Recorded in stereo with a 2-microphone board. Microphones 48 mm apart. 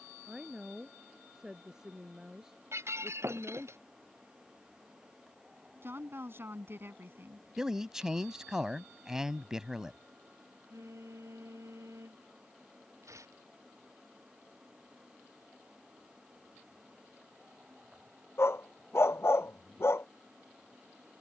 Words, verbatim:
"I know," said the Singing Mouse. "It's been known." Jean Valjean did everything. Billy changed color and bit her lip.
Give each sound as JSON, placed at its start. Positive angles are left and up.
{"t": 0.3, "sound": "a woman speaking", "side_deg": -10}
{"t": 2.7, "sound": "breaking glass", "side_deg": -55}
{"t": 5.8, "sound": "a woman speaking", "side_deg": -45}
{"t": 7.6, "sound": "a man speaking", "side_deg": -10}
{"t": 10.7, "sound": "a phone buzzing", "side_deg": -65}
{"t": 13.0, "sound": "tearing paper", "side_deg": -75}
{"t": 18.4, "sound": "a dog barking", "side_deg": 55}